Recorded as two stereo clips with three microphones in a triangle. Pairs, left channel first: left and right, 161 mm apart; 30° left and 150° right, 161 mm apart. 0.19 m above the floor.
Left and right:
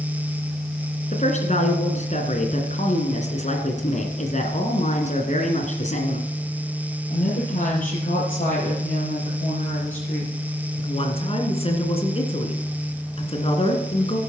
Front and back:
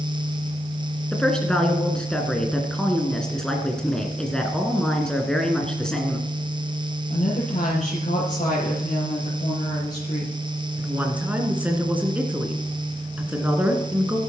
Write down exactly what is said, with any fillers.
The first valuable discovery that the columnist is likely to make is that all minds are very much the same. Another time she caught sight of him at the corner of the street. One time the center was in Italy, at another in Gold.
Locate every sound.
1.1 s a woman speaking: 115° left, 2 m
7.1 s a woman speaking: 65° left, 5.5 m
10.8 s a woman speaking: 135° left, 2 m